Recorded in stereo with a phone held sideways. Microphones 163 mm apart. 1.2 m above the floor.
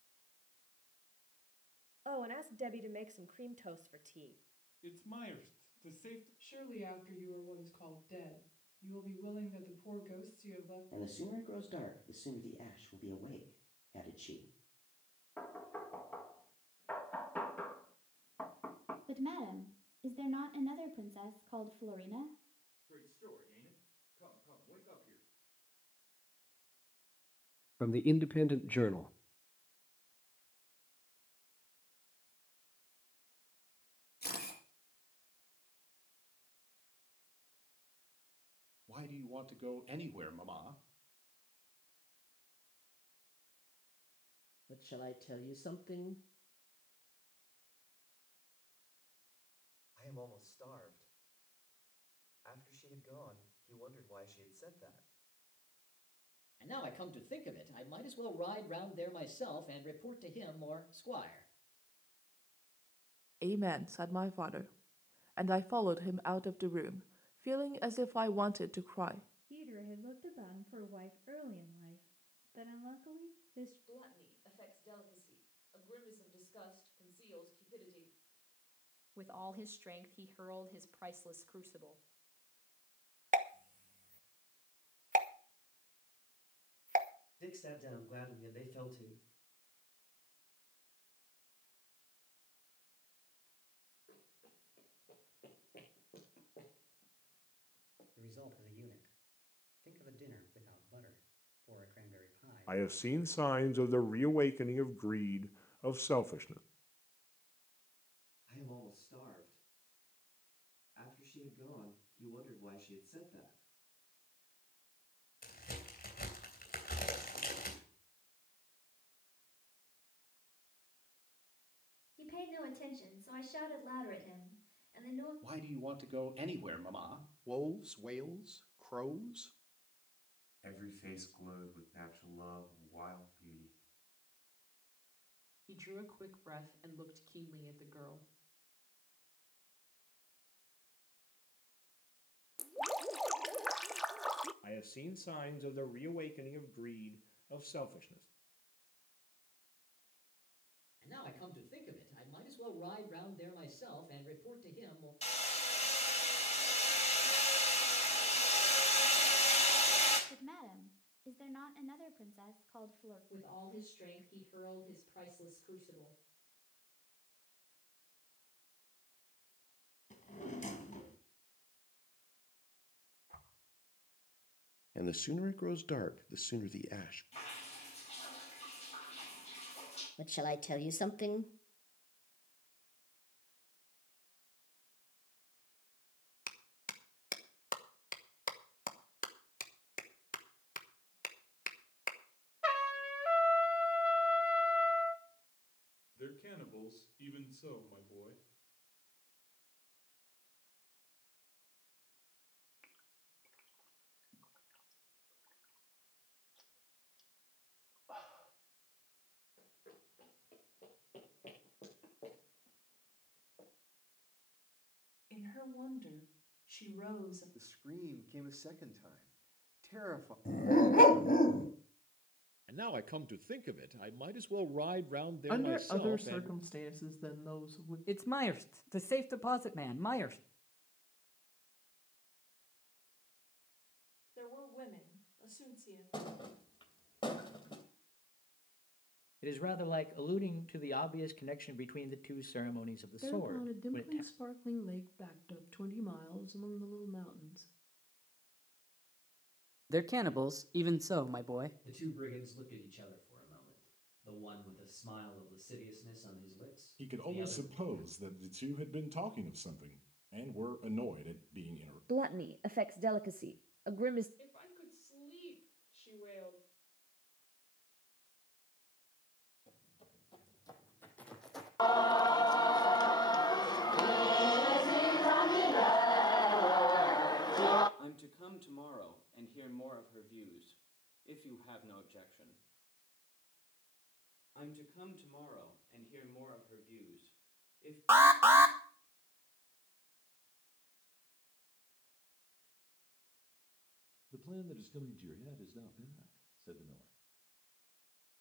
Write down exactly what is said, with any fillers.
Oh, and ask Debbie to make some cream toast for tea. It's Myers, the safety... Surely after you are what is called dead, you will be willing that the poor ghosts you have left... And the sooner it grows dark, the sooner the ash will be awake, added she. But madam, is there not another princess called Florina? Great story, ain't it? Come, come, wake up here. From the Independent Journal. Why do you want to go anywhere, Mama? But shall I tell you something? I am almost starved. After she had gone, he wondered why she had said that. And now I come to think of it, I might as well ride round there myself and report to him or Squire. Amen, said my father, and I followed him out of the room, feeling as if I wanted to cry. Peter had looked about him for a wife early in life, but unluckily this gluttony affects delicacy. A grimace of disgust conceals cupidity. With all his strength he hurled his priceless crucible. Dick sat down gladly, and they fell to. The result is a eunuch. Think of a dinner without butter, or a cranberry pie. I have seen signs of the reawakening of greed, of selfishness. I am almost starved. After she had gone, he wondered why she had said that. He paid no attention, so I shouted louder at him, and the noise... Why do you want to go anywhere, Mama? Wolves, whales, crows? Every face glowed with natural love and wild beauty. He drew a quick breath and looked keenly at the girl. I have seen signs of the reawakening of greed, of selfishness. And now I come to think of it, I might as well ride round there myself and report to him or... But madam, is there not another princess called Flor... With all his strength he hurled his priceless crucible. And the sooner it grows dark, the sooner the ash... But shall I tell you something? They're cannibals, even so, my boy. In her wonder, she rose. The scream came a second time, terrifying. And now I come to think of it, I might as well ride round there Under myself. Under other and... circumstances than those with... It's Myers, the safe deposit man, Myers. There were women, Asuncia. It is rather like alluding to the obvious connection between the two ceremonies of the Thereupon sword. Thereupon a dimpling, it... sparkling lake backed up twenty miles among the little mountains. They're cannibals, even so, my boy. The two brigands looked at each other for a moment, the one with a smile of lasciviousness on his lips. He could almost suppose that the two had been talking of something, and were annoyed at being interrupted. Gluttony affects delicacy. A grimace... If I could sleep, she wailed. I'm to come tomorrow and hear more of her views, if you have no objection. I'm to come tomorrow and hear more of her views, if... The plan that is coming to your head is not bad, said the miller.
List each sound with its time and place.
2.0 s a woman speaking: 50° right (ahead or behind), 1.1 m
4.8 s a man speaking: 50° left (ahead or behind), 2.5 m
6.4 s a woman speaking: 55° left (ahead or behind), 6.5 m
10.9 s a man speaking: 50° left (ahead or behind), 2.5 m
15.4 s knocking: 10° left (ahead or behind), 1.6 m
19.1 s a woman speaking: 40° right (ahead or behind), 2 m
22.9 s a man speaking: 60° left (ahead or behind), 5 m
27.8 s a man speaking: 10° left (ahead or behind), 0.5 m
34.2 s a camera shutter: 80° left, 7 m
38.9 s a man speaking: 40° right (ahead or behind), 1.4 m
44.7 s a woman speaking: 65° left (ahead or behind), 1.1 m
50.0 s a man speaking: 20° left (ahead or behind), 4.5 m
56.6 s a man speaking: 50° left (ahead or behind), 2.5 m
63.4 s a woman speaking: 15° right (ahead or behind), 0.8 m
69.5 s a woman speaking: 55° right (ahead or behind), 1.2 m
73.9 s a woman speaking: 35° left (ahead or behind), 6 m
79.2 s a woman speaking: 15° right (ahead or behind), 1.5 m
83.3 s a pop: 55° right (ahead or behind), 1.0 m
87.4 s a man speaking: 60° left (ahead or behind), 6 m
94.1 s running footsteps: 80° left, 7.5 m; by 98.1 s 45° left (ahead or behind), 6.5 m
98.2 s a man speaking: 80° right, 3 m
102.7 s a man speaking: 15° left (ahead or behind), 0.6 m
108.5 s a man speaking: 80° left, 7 m
115.4 s a crack: 70° left (ahead or behind), 3 m
122.2 s a woman speaking: 75° left (ahead or behind), 5.5 m
125.4 s a man speaking: 40° right (ahead or behind), 2 m
127.5 s a man speaking: 5° right (ahead or behind), 1.4 m
130.6 s a man speaking: 90° left, 6.5 m
135.7 s a woman speaking: 20° right (ahead or behind), 2.5 m
142.6 s dripping: centre (ahead or behind), 0.7 m
144.6 s a man speaking: 65° left (ahead or behind), 1.2 m
151.0 s a man speaking: 70° left (ahead or behind), 4.5 m
155.2 s hammering: 45° left (ahead or behind), 4 m
160.3 s a woman speaking: 5° right (ahead or behind), 2 m
163.3 s a woman speaking: 65° left (ahead or behind), 4 m
170.1 s a drawer: 50° left (ahead or behind), 2.5 m
173.3 s a whoosh: 75° right (ahead or behind), 2.0 m
174.9 s a man speaking: 60° left (ahead or behind), 0.7 m
177.3 s dripping: 40° left (ahead or behind), 7.5 m
180.2 s a woman speaking: 55° left (ahead or behind), 0.9 m
186.5 s a clap: 60° left (ahead or behind), 1.1 m
192.6 s a trumpet: 5° right (ahead or behind), 3 m
196.2 s a man speaking: 90° left, 3.5 m
202.8 s a gasp: 5° right (ahead or behind), 2.5 m
209.6 s running footsteps: 65° left (ahead or behind), 7 m; by 213.7 s 30° left (ahead or behind), 8.5 m
215.3 s a woman speaking: 75° left (ahead or behind), 5 m
217.6 s a man speaking: 20° right (ahead or behind), 1.9 m
220.4 s a dog barking: 60° left (ahead or behind), 1.8 m
222.7 s a man speaking: 60° right (ahead or behind), 0.6 m
225.5 s a woman speaking: 10° left (ahead or behind), 1.7 m
228.1 s a man speaking: 15° left (ahead or behind), 1.0 m
234.4 s a woman speaking: 60° left (ahead or behind), 4 m
236.1 s a thud: 30° left (ahead or behind), 2.5 m
239.4 s a man speaking: 60° left (ahead or behind), 1.1 m
243.2 s a woman speaking: 10° left (ahead or behind), 2 m
249.9 s a man speaking: 20° right (ahead or behind), 0.8 m
251.8 s a man speaking: 55° left (ahead or behind), 6 m
257.0 s a man speaking: 40° right (ahead or behind), 1.5 m
262.1 s a woman speaking: 60° right (ahead or behind), 0.5 m
264.4 s a woman speaking: 45° left (ahead or behind), 5.5 m
269.7 s footsteps: 45° left (ahead or behind), 2 m; by 271.7 s centre (ahead or behind), 2.5 m
271.8 s singing: 25° left (ahead or behind), 0.8 m
278.0 s a man speaking: 35° left (ahead or behind), 3 m
284.6 s a man speaking: 55° left (ahead or behind), 5 m
288.1 s an alarm: 15° right (ahead or behind), 1.7 m
294.3 s a man speaking: 10° right (ahead or behind), 1.2 m